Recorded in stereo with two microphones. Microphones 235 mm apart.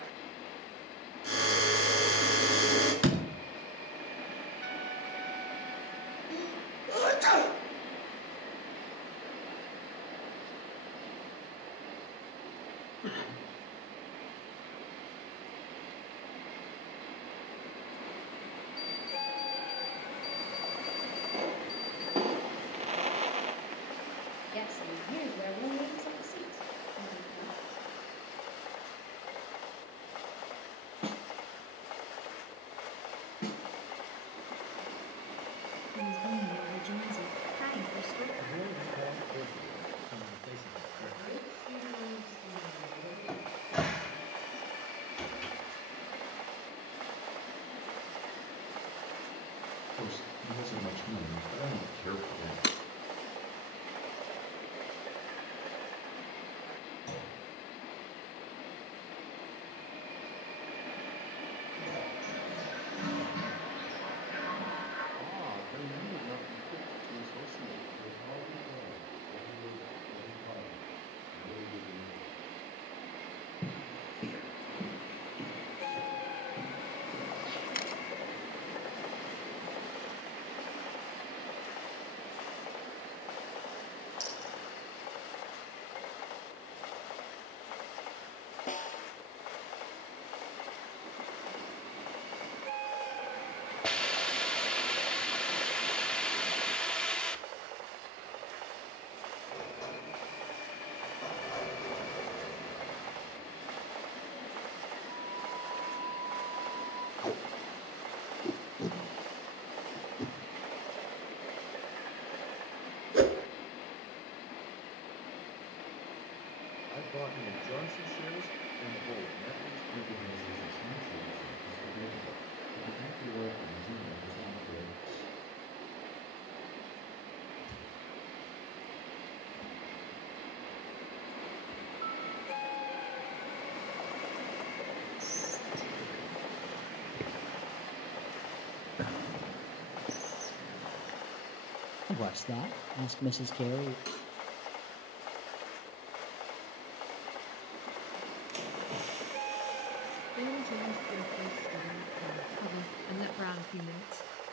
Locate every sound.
1.2 s a drill: 65° left (ahead or behind), 3.5 m
3.0 s a door slam: 55° right (ahead or behind), 1.6 m
4.6 s a trumpet: 45° right (ahead or behind), 1.2 m
6.3 s a sneeze: 40° left (ahead or behind), 2.5 m
13.0 s a cough: 65° left (ahead or behind), 0.6 m
18.8 s an alarm clock: 75° right (ahead or behind), 3.5 m
21.3 s a pop: 25° right (ahead or behind), 0.6 m
24.5 s a woman speaking: 40° left (ahead or behind), 2.5 m
31.0 s a snare drum: 25° right (ahead or behind), 1.0 m
33.4 s a snare drum: 40° left (ahead or behind), 4 m
36.0 s a woman speaking: 65° right (ahead or behind), 1.3 m
38.4 s a man speaking: 50° right (ahead or behind), 1.5 m
41.0 s a woman speaking: 85° right, 9 m
43.3 s a cupboard door: 5° left (ahead or behind), 1.7 m
50.0 s a man speaking: 25° left (ahead or behind), 4.5 m
52.6 s breaking glass: 45° left (ahead or behind), 1.0 m
57.1 s a clunk: 45° left (ahead or behind), 3.5 m
61.8 s a toilet flushing: 80° right, 8 m
65.2 s a man speaking: 25° right (ahead or behind), 1.7 m
68.0 s a man speaking: 75° right (ahead or behind), 3.5 m
73.6 s footsteps: 5° left (ahead or behind), 1.4 m; by 77.6 s 20° right (ahead or behind), 3.5 m
77.7 s a camera shutter: 40° left (ahead or behind), 0.6 m
84.2 s a clink: 50° right (ahead or behind), 10 m
88.7 s a snare drum: 30° left (ahead or behind), 0.5 m
93.8 s a hiss: 5° left (ahead or behind), 1.0 m
99.5 s a sliding door: 15° left (ahead or behind), 1.5 m
105.1 s a flute: 30° right (ahead or behind), 1.3 m
107.2 s tape being pulled: 15° left (ahead or behind), 1.0 m
113.1 s a whoosh: 60° right (ahead or behind), 0.6 m
116.9 s a man speaking: 10° left (ahead or behind), 1.4 m
119.9 s a man speaking: 60° left (ahead or behind), 4 m
125.1 s typing on a keyboard: 60° right (ahead or behind), 5 m
127.6 s a squeak: 20° left (ahead or behind), 1.1 m
132.0 s a piano: 30° right (ahead or behind), 1.5 m
135.2 s whispering: 45° right (ahead or behind), 0.8 m
142.1 s a man speaking: 25° left (ahead or behind), 0.7 m
144.1 s breaking glass: 40° right (ahead or behind), 7.5 m
148.5 s a splash: 30° right (ahead or behind), 1.4 m
150.4 s a woman speaking: 50° right (ahead or behind), 0.7 m
152.6 s a woman speaking: 70° left (ahead or behind), 0.6 m